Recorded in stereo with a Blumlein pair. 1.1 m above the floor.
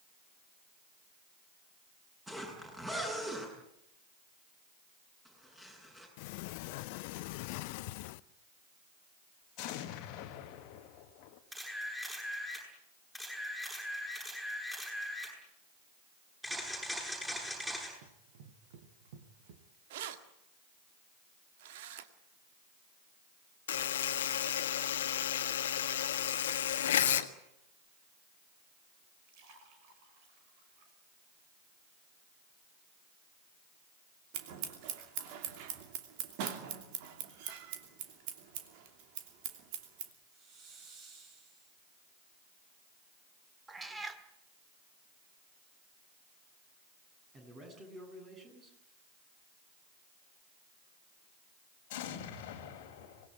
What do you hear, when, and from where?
2.3 s a zipper: 10° right, 8 m
6.2 s a sliding door: 45° left, 0.6 m
9.6 s an explosion: 40° left, 2.0 m
11.5 s a camera shutter: 5° right, 9.5 m
18.0 s running footsteps: 55° right, 4 m
19.9 s keys jangling: 50° right, 1.9 m
23.7 s a buzzer: 60° left, 1.7 m
29.3 s a splash: 45° right, 5.5 m
34.3 s scissors: 45° right, 3 m
40.3 s a hiss: 35° right, 6.5 m
43.7 s a cat meowing: 10° right, 1.7 m
47.3 s a man speaking: 25° right, 8.5 m
51.9 s an explosion: 50° left, 2.5 m